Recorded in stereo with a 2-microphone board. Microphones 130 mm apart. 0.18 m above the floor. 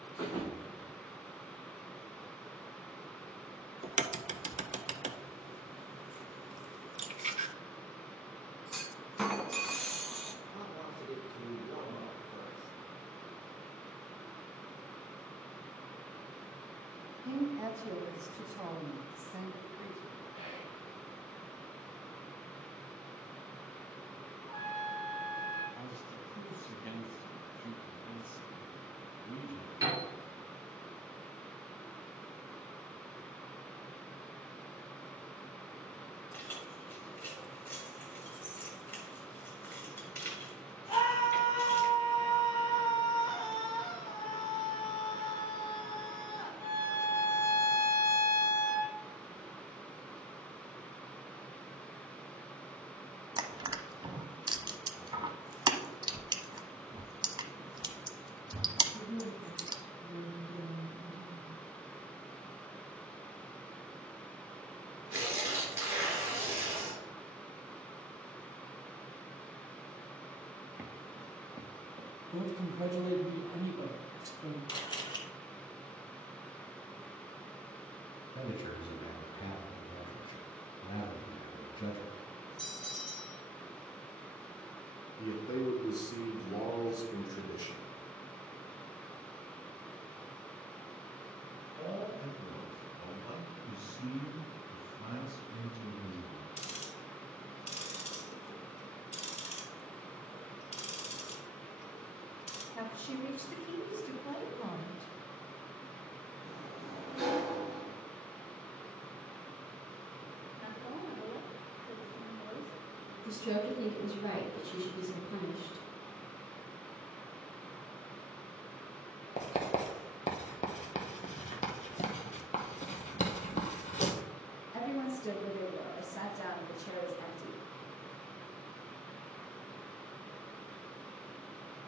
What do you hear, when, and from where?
0.2 s a thud: 20° left (ahead or behind), 3.5 m
3.8 s a crack: 70° right (ahead or behind), 0.5 m
8.7 s a clunk: 5° left (ahead or behind), 0.8 m
10.5 s a man speaking: 35° right (ahead or behind), 2.5 m
17.2 s a woman speaking: 25° right (ahead or behind), 1.1 m
20.3 s whispering: 50° left (ahead or behind), 2 m
24.4 s a trumpet: 20° left (ahead or behind), 3 m
25.8 s a man speaking: 15° left (ahead or behind), 1.2 m
29.8 s a piano: 25° right (ahead or behind), 4 m
36.3 s keys jangling: 15° left (ahead or behind), 1.9 m
40.9 s a scream: 40° left (ahead or behind), 1.9 m
46.6 s a violin: 15° right (ahead or behind), 3 m
53.4 s crushing: 35° right (ahead or behind), 0.6 m
58.9 s a woman speaking: 40° right (ahead or behind), 2.5 m
65.1 s tearing paper: 20° right (ahead or behind), 3 m
70.8 s footsteps: 15° right (ahead or behind), 1.3 m; by 72.1 s 45° right (ahead or behind), 1.6 m
72.3 s a man speaking: 30° right (ahead or behind), 1.5 m
74.7 s a camera shutter: 35° left (ahead or behind), 1.2 m
78.3 s a man speaking: 35° left (ahead or behind), 2.5 m
82.6 s a bell: 5° left (ahead or behind), 3 m
85.2 s a man speaking: 35° left (ahead or behind), 2.5 m
91.8 s a man speaking: 30° right (ahead or behind), 3 m
96.6 s ticking: 55° left (ahead or behind), 1.4 m
102.8 s a woman speaking: 15° left (ahead or behind), 1.5 m
106.5 s a sliding door: centre (ahead or behind), 1.9 m
110.6 s a woman speaking: 10° right (ahead or behind), 3.5 m
113.2 s a woman speaking: 30° left (ahead or behind), 3 m
119.4 s writing: 65° left (ahead or behind), 1.1 m
124.7 s a woman speaking: 25° left (ahead or behind), 2 m